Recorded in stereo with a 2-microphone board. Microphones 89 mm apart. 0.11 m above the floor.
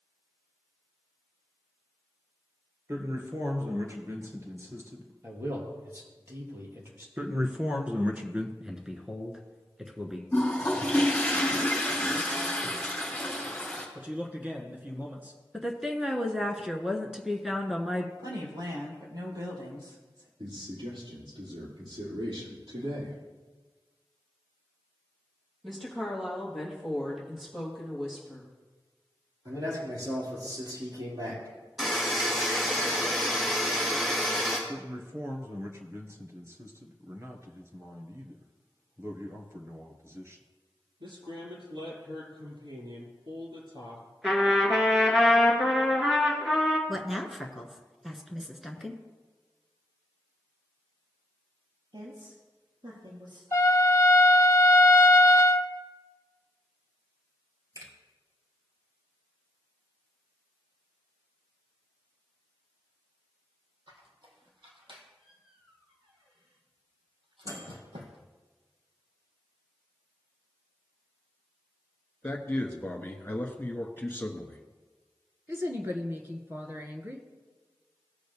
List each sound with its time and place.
2.9 s a man speaking: 30° right (ahead or behind), 1.9 m
5.2 s a man speaking: 30° right (ahead or behind), 3 m
7.2 s a man speaking: 15° right (ahead or behind), 1.1 m
8.6 s a man speaking: 5° right (ahead or behind), 1.1 m
10.3 s a toilet flushing: 20° left (ahead or behind), 4 m
13.9 s a man speaking: 20° right (ahead or behind), 1.4 m
15.5 s a woman speaking: 10° right (ahead or behind), 1.1 m
18.2 s a woman speaking: 50° right (ahead or behind), 3.5 m
20.4 s a man speaking: 65° right (ahead or behind), 4 m
25.6 s a woman speaking: 5° right (ahead or behind), 3.5 m
29.4 s a man speaking: 45° right (ahead or behind), 3.5 m
31.8 s a buzzer: 5° right (ahead or behind), 4 m
34.7 s a man speaking: 30° right (ahead or behind), 1.4 m
41.0 s a man speaking: 65° right (ahead or behind), 4 m
44.2 s a trumpet: centre (ahead or behind), 2 m
46.9 s a woman speaking: 5° right (ahead or behind), 1.1 m
51.9 s a woman speaking: 60° right (ahead or behind), 2.5 m
53.5 s a trumpet: 40° left (ahead or behind), 0.5 m
57.8 s a finger snap: 45° right (ahead or behind), 2 m
63.9 s a squeak: 70° right (ahead or behind), 1.8 m
67.5 s a microwave: 45° right (ahead or behind), 2.5 m
72.2 s a man speaking: 25° left (ahead or behind), 1.1 m
75.5 s a woman speaking: 30° right (ahead or behind), 1.1 m